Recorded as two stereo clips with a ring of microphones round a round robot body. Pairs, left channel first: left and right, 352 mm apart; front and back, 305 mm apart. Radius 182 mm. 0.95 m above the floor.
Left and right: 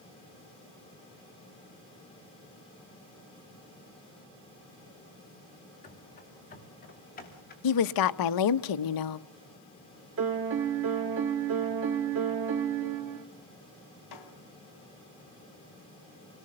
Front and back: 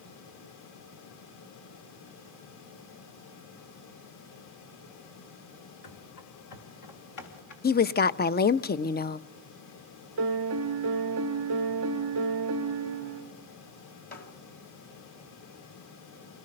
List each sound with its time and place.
5.8 s running footsteps: 20° left, 3 m; by 7.5 s 25° left, 5.5 m
7.6 s a woman speaking: 60° left, 0.7 m
10.2 s a piano: 125° right, 1.7 m
14.1 s a snare drum: 60° left, 2.5 m